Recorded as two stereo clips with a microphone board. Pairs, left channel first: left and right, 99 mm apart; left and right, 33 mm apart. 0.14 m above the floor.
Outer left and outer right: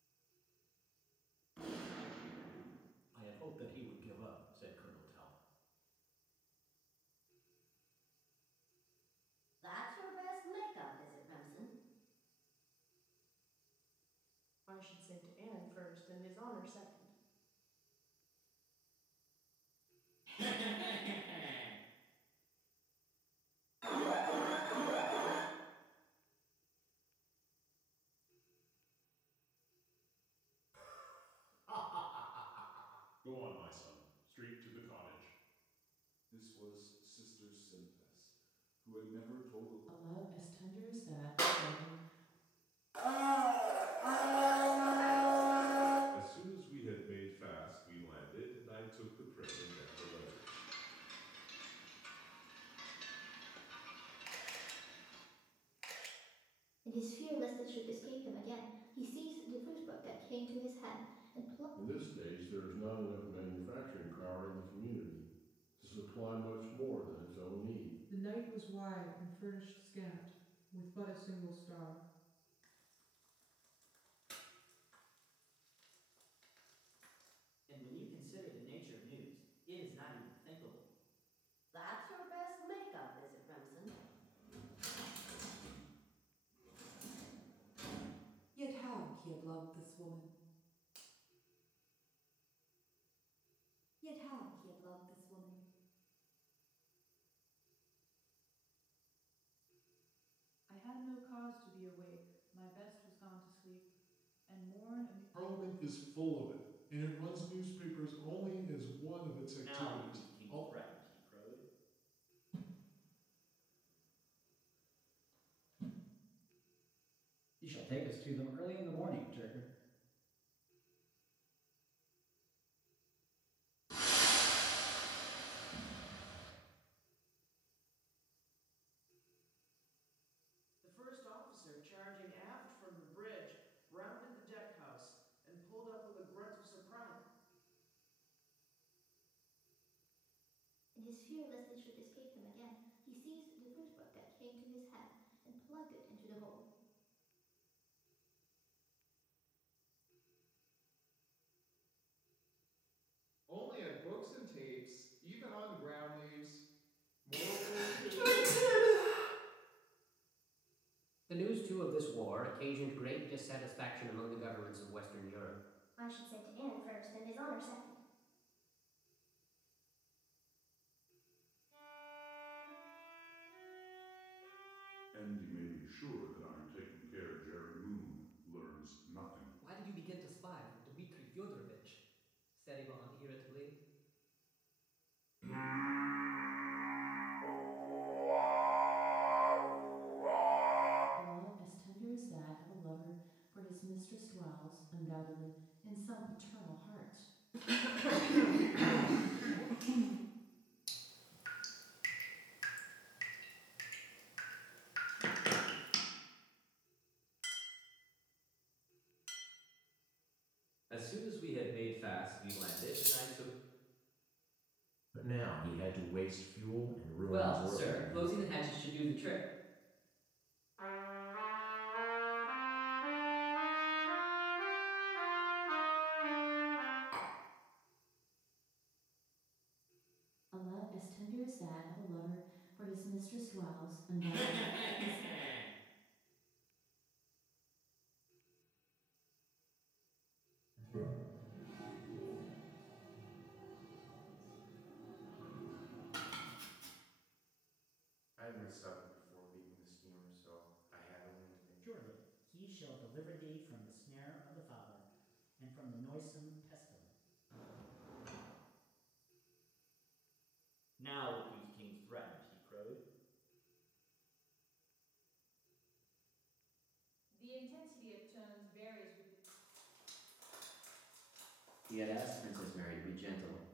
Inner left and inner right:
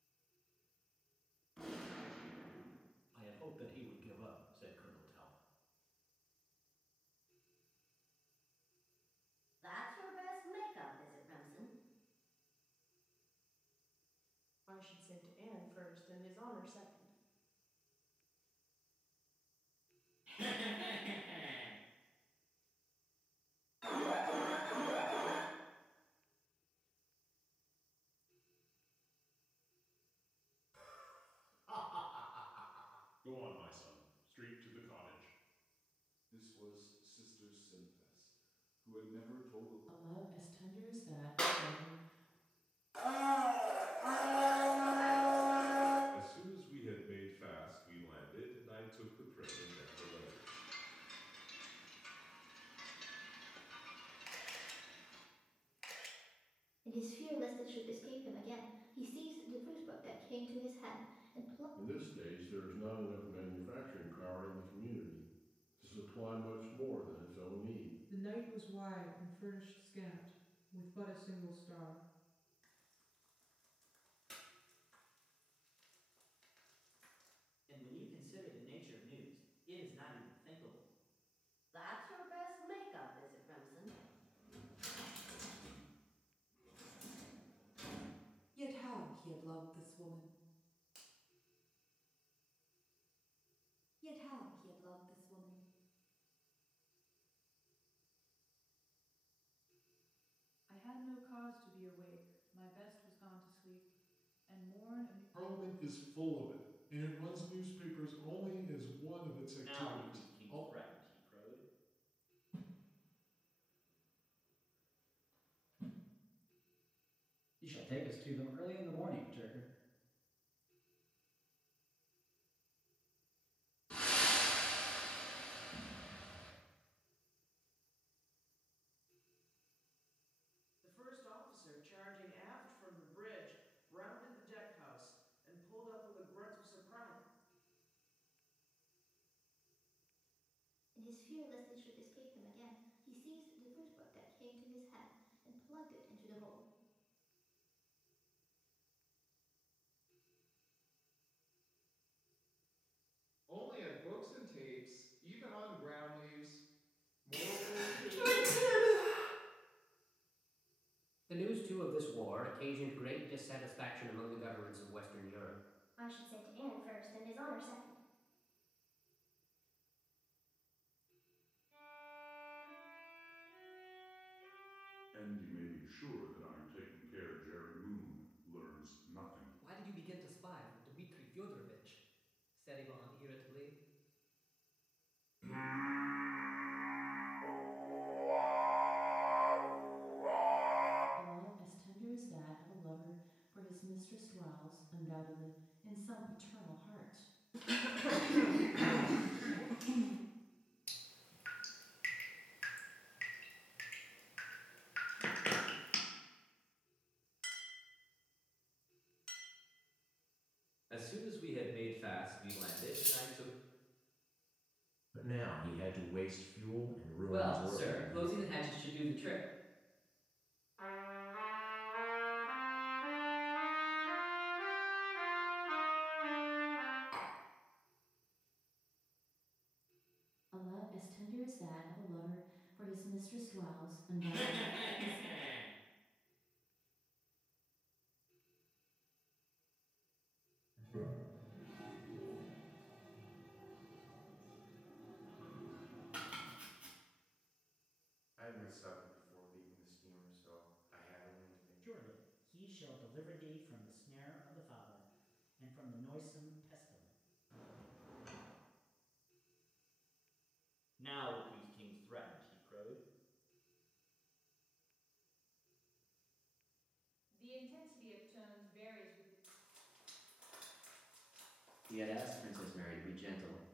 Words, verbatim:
I had hoped that he would give up, said Colonel Talbot. That's your best makeup, is it, Remsen? I should send to Anne first and His Honor second. Go on, my son. Straight to the cottage. This was Sister Sinfest, who had never told a love as tender as that. As soon as we had made fast, we landed, and I took the present and the letter. In his fear lest it should escape him again, he seized the first book that came to his hand and plucked. In this stage, there is not enough manufacturing power in the community to supply much more than its own need. The night was wide and furnished scant, with but a single star. And when you consider the nature of news, it is not even thinkable. That's your best makeup, is it, Remsen? Yet how he had loved this woman. Yet how he had loved this woman. I had no cause to be awake. My best was gone to sleep, and mourn and... Parliament is full of it, and it runs newspapers only as one of its activities. Now, keep All right, he crowed. You shall take us to them early in the morning, Turker. The first officer, charging aft from the bridge, rounded the deck house and pulled up with a grunt of surprise. In his fear lest it should escape him again, he seized the first book that came to his hand and plugged it into the hole. Only at books and tapes, even on ground leaves, The news, too, of this war occasioned great dissatisfaction among the governments of Western Europe. I should send to Anne first and His Honor second. And you may be sure that I am taking care Jerry Moon learns nothing. Why did you begin to spy on Dmitri Fyodorovich? Said Ivan irritably. That of a lover for his mistress dwells, undoubtedly, in some paternal heart. As soon as we had made fast, we landed, and I took... But now he had to waste fuel and ruin Well, his work. Sir, closing the hatches should do the trick. That of a lover for his mistress dwells, and I had my supper before leaving the steamer, so I had only to make. Surely he shall deliver thee from the snare of the fowler, and from the noisome pestilence. Now these kings threatened, he crowed. The intensity of tones varies with the... He had asked Princess Mary to be gentle,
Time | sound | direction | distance
1.6 | a gunshot | 10° left (ahead or behind) | 0.9 m
3.1 | a man speaking | 30° right (ahead or behind) | 1.2 m
9.6 | a woman speaking | 55° right (ahead or behind) | 2.0 m
14.7 | a woman speaking | 5° left (ahead or behind) | 1.2 m
20.3 | laughter | 45° right (ahead or behind) | 2.0 m
23.8 | an alarm | 20° left (ahead or behind) | 1.8 m
30.7 | laughter | 20° left (ahead or behind) | 1.3 m
33.2 | a man speaking | 40° right (ahead or behind) | 1.8 m
36.3 | a man speaking | 30° right (ahead or behind) | 1.4 m
39.9 | a woman speaking | 5° left (ahead or behind) | 1.1 m
41.4 | a clap | 30° left (ahead or behind) | 1.5 m
42.9 | a blender | 15° right (ahead or behind) | 1.0 m
46.1 | a man speaking | 5° right (ahead or behind) | 1.8 m
49.4 | a chime | 10° left (ahead or behind) | 0.8 m
54.3 | a camera shutter | centre (ahead or behind) | 0.6 m
56.9 | a woman speaking | 35° right (ahead or behind) | 1.9 m
61.8 | a man speaking | 50° right (ahead or behind) | 1.8 m
68.1 | a woman speaking | 15° left (ahead or behind) | 1.5 m
72.6 | frying | 5° left (ahead or behind) | 1.0 m
77.7 | a man speaking | 20° right (ahead or behind) | 1.9 m
81.7 | a woman speaking | 35° right (ahead or behind) | 1.5 m
83.9 | a cupboard door | centre (ahead or behind) | 1.9 m
88.6 | a woman speaking | 15° left (ahead or behind) | 1.2 m
91.0 | a finger snap | 10° right (ahead or behind) | 1.4 m
94.0 | a woman speaking | 30° left (ahead or behind) | 1.5 m
100.7 | a woman speaking | 10° left (ahead or behind) | 1.3 m
105.3 | a man speaking | centre (ahead or behind) | 1.1 m
109.6 | a man speaking | 20° right (ahead or behind) | 1.1 m
112.5 | a whoosh | 75° right (ahead or behind) | 1.3 m
117.6 | a man speaking | 15° left (ahead or behind) | 1.5 m
123.9 | breathing | 40° left (ahead or behind) | 0.6 m
130.8 | a woman speaking | 10° right (ahead or behind) | 1.2 m
140.9 | a woman speaking | 10° left (ahead or behind) | 1.0 m
153.5 | a woman speaking | 20° right (ahead or behind) | 1.9 m
157.3 | a sneeze | 5° left (ahead or behind) | 1.3 m
161.3 | a man speaking | 5° left (ahead or behind) | 1.1 m
166.0 | a woman speaking | 35° right (ahead or behind) | 1.4 m
171.7 | a violin | 65° right (ahead or behind) | 1.0 m
175.1 | a man speaking | 15° right (ahead or behind) | 1.3 m
179.6 | a man speaking | 10° right (ahead or behind) | 1.2 m
185.4 | singing | 20° left (ahead or behind) | 1.3 m
191.2 | a woman speaking | 25° left (ahead or behind) | 1.5 m
197.5 | throat clearing | 15° right (ahead or behind) | 0.9 m
200.9 | dripping | 50° left (ahead or behind) | 0.6 m
207.4 | a clink | 20° left (ahead or behind) | 0.7 m
210.9 | a man speaking | 5° right (ahead or behind) | 1.7 m
212.5 | cutlery clinking | 25° left (ahead or behind) | 0.9 m
215.1 | a man speaking | 15° left (ahead or behind) | 1.4 m
217.3 | a man speaking | centre (ahead or behind) | 1.7 m
220.8 | a trumpet | 30° left (ahead or behind) | 0.9 m
227.1 | tapping | 20° right (ahead or behind) | 1.3 m
230.5 | a woman speaking | 5° right (ahead or behind) | 1.2 m
234.2 | laughter | 20° right (ahead or behind) | 1.2 m
240.8 | a toilet flushing | 45° right (ahead or behind) | 1.6 m
246.1 | chopping | 45° right (ahead or behind) | 1.1 m
248.4 | a man speaking | centre (ahead or behind) | 1.8 m
251.8 | a man speaking | 25° left (ahead or behind) | 1.3 m
257.5 | a bell | centre (ahead or behind) | 1.5 m
261.0 | a man speaking | 20° left (ahead or behind) | 1.5 m
267.3 | a woman speaking | 30° right (ahead or behind) | 1.8 m
269.4 | frying | 30° right (ahead or behind) | 1.9 m
271.9 | a man speaking | 25° right (ahead or behind) | 1.4 m